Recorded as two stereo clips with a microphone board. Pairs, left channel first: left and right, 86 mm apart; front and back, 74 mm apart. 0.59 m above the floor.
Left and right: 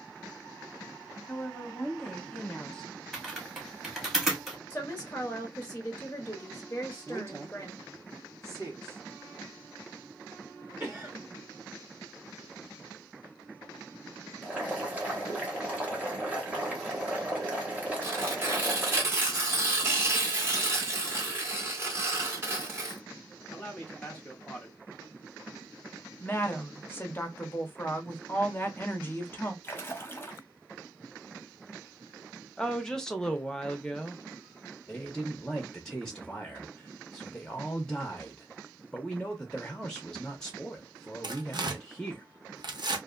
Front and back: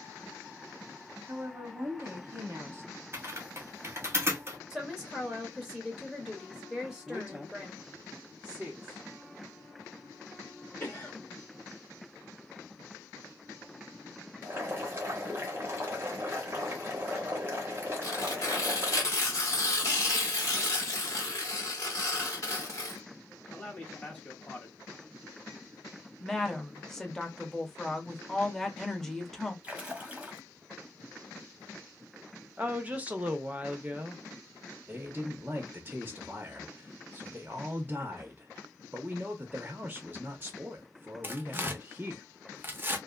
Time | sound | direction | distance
1.3 | a woman speaking | 170° left | 0.9 m
3.1 | typing on a keyboard | 175° right | 1.1 m
4.7 | a woman speaking | 85° left | 0.8 m
7.0 | a woman speaking | 120° right | 1.0 m
10.8 | a cough | 40° right | 1.7 m
14.4 | boiling | 150° right | 1.2 m
18.0 | tearing paper | 35° right | 1.4 m
23.5 | a man speaking | 40° left | 0.6 m
26.2 | a woman speaking | 75° left | 0.7 m
29.6 | a splash | 125° left | 0.7 m
32.6 | a woman speaking | 160° left | 0.6 m
34.9 | a man speaking | 160° left | 0.6 m
41.2 | tearing paper | 115° right | 0.6 m